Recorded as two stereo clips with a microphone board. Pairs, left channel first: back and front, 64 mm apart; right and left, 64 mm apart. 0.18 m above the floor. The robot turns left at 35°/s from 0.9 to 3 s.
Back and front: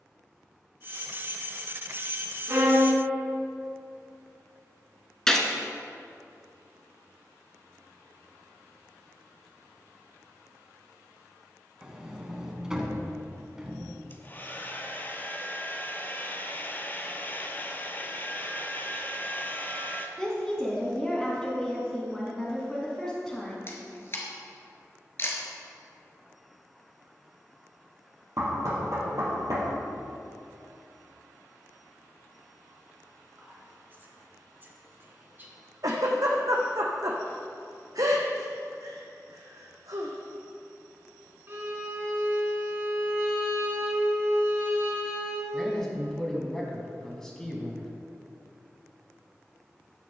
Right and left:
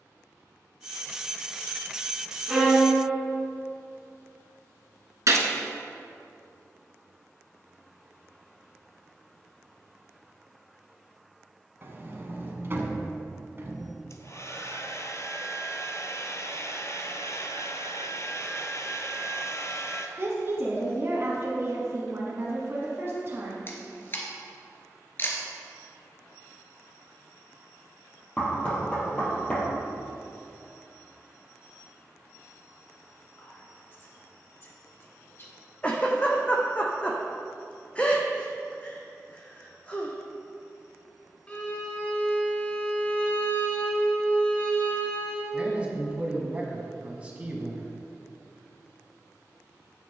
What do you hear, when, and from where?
2.5 s a violin: 20° left, 1.7 m; by 3.0 s straight ahead, 1.7 m
5.3 s a gunshot: 100° left, 1.2 m
11.8 s a sliding door: 70° left, 1.2 m
14.1 s a hair dryer: 125° right, 0.8 m
20.2 s a woman speaking: 100° left, 1.5 m
23.7 s a camera shutter: 135° right, 1.6 m
28.4 s knocking: 20° right, 3.5 m
33.4 s whispering: 50° right, 2 m
35.8 s a giggle: 20° right, 1.6 m
41.5 s a violin: 30° right, 1.9 m
45.5 s a man speaking: 110° left, 1.7 m